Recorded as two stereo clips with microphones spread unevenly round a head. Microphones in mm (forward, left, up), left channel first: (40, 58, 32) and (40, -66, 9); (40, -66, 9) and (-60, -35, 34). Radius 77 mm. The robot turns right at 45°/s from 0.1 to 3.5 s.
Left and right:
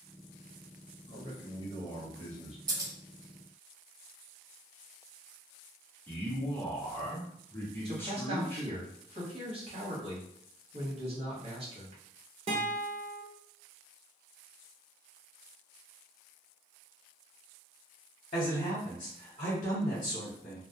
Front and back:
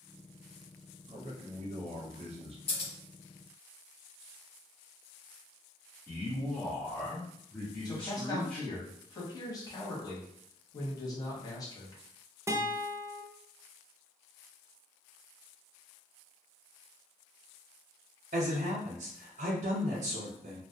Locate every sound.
1.1 s a man speaking: 125° left, 0.8 m; by 2.6 s 170° right, 0.8 m
2.7 s scissors: 40° right, 0.9 m; by 2.9 s 30° right, 0.9 m
6.1 s a man speaking: 15° left, 0.7 m
7.8 s a man speaking: 60° right, 1.2 m
12.5 s a guitar: 130° right, 0.6 m
18.3 s a man speaking: 140° left, 0.7 m